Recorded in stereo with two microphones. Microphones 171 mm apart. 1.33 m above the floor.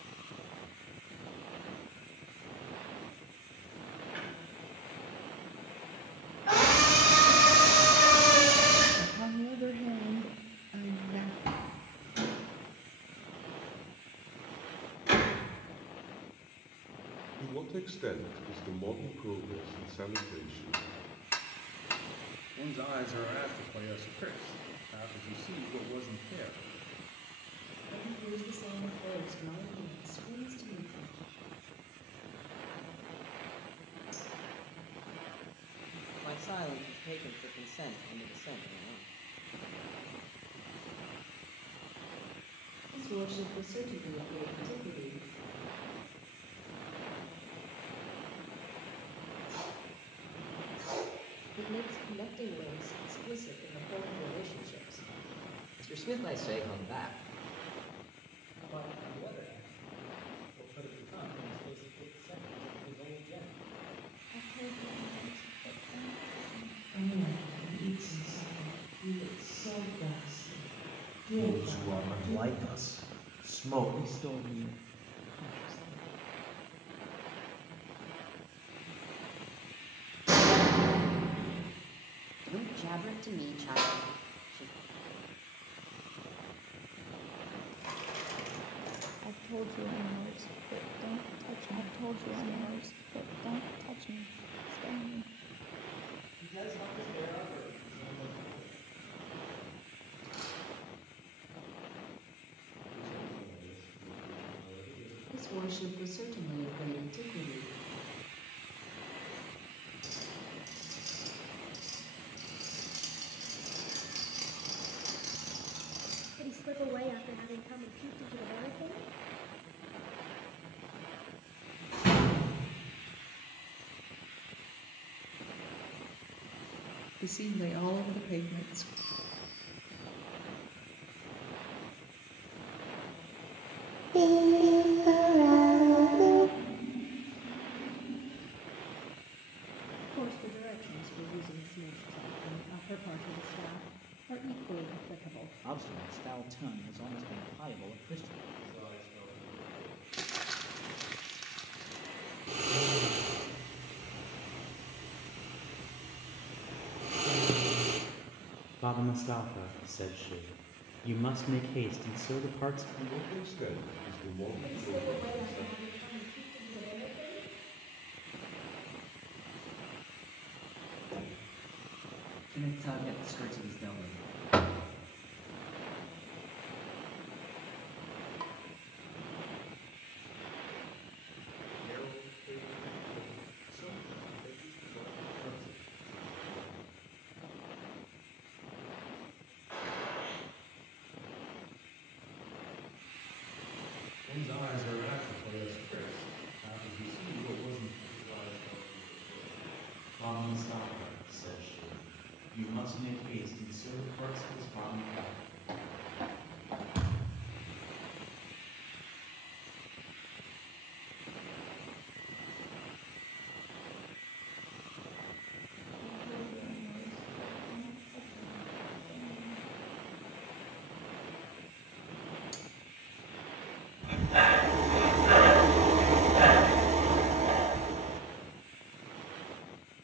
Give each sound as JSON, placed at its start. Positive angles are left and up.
{"t": 4.2, "sound": "a snare drum", "side_deg": -10, "distance_m": 5.5}
{"t": 6.5, "sound": "a scream", "side_deg": 70, "distance_m": 2.5}
{"t": 9.0, "sound": "a woman speaking", "side_deg": -45, "distance_m": 0.6}
{"t": 11.4, "sound": "a door slam", "side_deg": -80, "distance_m": 2.0}
{"t": 17.4, "sound": "a man speaking", "side_deg": 5, "distance_m": 1.4}
{"t": 20.1, "sound": "ticking", "side_deg": 15, "distance_m": 0.6}
{"t": 22.6, "sound": "a man speaking", "side_deg": -75, "distance_m": 1.1}
{"t": 27.9, "sound": "a woman speaking", "side_deg": 65, "distance_m": 2.0}
{"t": 34.1, "sound": "a clink", "side_deg": 85, "distance_m": 5.0}
{"t": 36.2, "sound": "a man speaking", "side_deg": 40, "distance_m": 0.9}
{"t": 42.9, "sound": "a woman speaking", "side_deg": -80, "distance_m": 1.6}
{"t": 49.5, "sound": "tape being pulled", "side_deg": -30, "distance_m": 5.5}
{"t": 51.6, "sound": "a man speaking", "side_deg": 25, "distance_m": 1.7}
{"t": 55.8, "sound": "a man speaking", "side_deg": 5, "distance_m": 1.8}
{"t": 58.7, "sound": "a man speaking", "side_deg": 35, "distance_m": 3.0}
{"t": 64.3, "sound": "a woman speaking", "side_deg": 80, "distance_m": 2.0}
{"t": 66.9, "sound": "a woman speaking", "side_deg": 70, "distance_m": 2.5}
{"t": 71.4, "sound": "a man speaking", "side_deg": -15, "distance_m": 2.0}
{"t": 74.0, "sound": "a woman speaking", "side_deg": 5, "distance_m": 0.7}
{"t": 80.3, "sound": "a door slam", "side_deg": -20, "distance_m": 0.9}
{"t": 82.5, "sound": "a woman speaking", "side_deg": -20, "distance_m": 1.0}
{"t": 83.8, "sound": "a snare drum", "side_deg": -65, "distance_m": 2.5}
{"t": 87.5, "sound": "a drawer", "side_deg": 55, "distance_m": 1.7}
{"t": 89.2, "sound": "a woman speaking", "side_deg": -50, "distance_m": 0.6}
{"t": 91.7, "sound": "a woman speaking", "side_deg": -35, "distance_m": 0.5}
{"t": 96.4, "sound": "a man speaking", "side_deg": 40, "distance_m": 4.0}
{"t": 100.2, "sound": "a dropped coin", "side_deg": 70, "distance_m": 3.0}
{"t": 102.9, "sound": "a man speaking", "side_deg": 80, "distance_m": 3.0}
{"t": 105.3, "sound": "a woman speaking", "side_deg": 25, "distance_m": 2.5}
{"t": 110.0, "sound": "a clink", "side_deg": -45, "distance_m": 1.5}
{"t": 116.4, "sound": "a woman speaking", "side_deg": -70, "distance_m": 0.7}
{"t": 121.9, "sound": "a door slam", "side_deg": 85, "distance_m": 5.0}
{"t": 127.2, "sound": "a woman speaking", "side_deg": 65, "distance_m": 0.8}
{"t": 129.0, "sound": "a bell", "side_deg": -15, "distance_m": 0.5}
{"t": 134.1, "sound": "singing", "side_deg": -40, "distance_m": 0.8}
{"t": 136.6, "sound": "a splash", "side_deg": 60, "distance_m": 2.5}
{"t": 140.0, "sound": "a woman speaking", "side_deg": 55, "distance_m": 0.8}
{"t": 145.6, "sound": "a man speaking", "side_deg": -20, "distance_m": 1.0}
{"t": 148.6, "sound": "a man speaking", "side_deg": -50, "distance_m": 3.0}
{"t": 150.1, "sound": "crumpling", "side_deg": 0, "distance_m": 1.0}
{"t": 152.5, "sound": "snoring", "side_deg": -45, "distance_m": 0.8}
{"t": 158.8, "sound": "a man speaking", "side_deg": 45, "distance_m": 0.7}
{"t": 163.0, "sound": "a man speaking", "side_deg": 60, "distance_m": 2.5}
{"t": 164.6, "sound": "a woman speaking", "side_deg": -55, "distance_m": 4.5}
{"t": 171.1, "sound": "knocking", "side_deg": -20, "distance_m": 3.0}
{"t": 172.5, "sound": "a man speaking", "side_deg": 5, "distance_m": 1.7}
{"t": 174.5, "sound": "knocking", "side_deg": 10, "distance_m": 0.6}
{"t": 178.4, "sound": "dishes clattering", "side_deg": -25, "distance_m": 0.8}
{"t": 181.7, "sound": "a man speaking", "side_deg": 80, "distance_m": 1.8}
{"t": 185.4, "sound": "a man speaking", "side_deg": 15, "distance_m": 1.4}
{"t": 189.7, "sound": "a gunshot", "side_deg": 15, "distance_m": 4.5}
{"t": 194.3, "sound": "a man speaking", "side_deg": -55, "distance_m": 5.0}
{"t": 198.1, "sound": "a man speaking", "side_deg": 65, "distance_m": 4.5}
{"t": 200.2, "sound": "a man speaking", "side_deg": 55, "distance_m": 5.0}
{"t": 205.2, "sound": "footsteps", "side_deg": -60, "distance_m": 3.5}
{"t": 206.9, "sound": "a thud", "side_deg": -50, "distance_m": 3.0}
{"t": 212.1, "sound": "a microwave", "side_deg": -45, "distance_m": 0.8}
{"t": 216.0, "sound": "a woman speaking", "side_deg": 45, "distance_m": 2.5}
{"t": 222.5, "sound": "cutlery clinking", "side_deg": 65, "distance_m": 1.2}
{"t": 224.0, "sound": "breathing", "side_deg": -40, "distance_m": 0.5}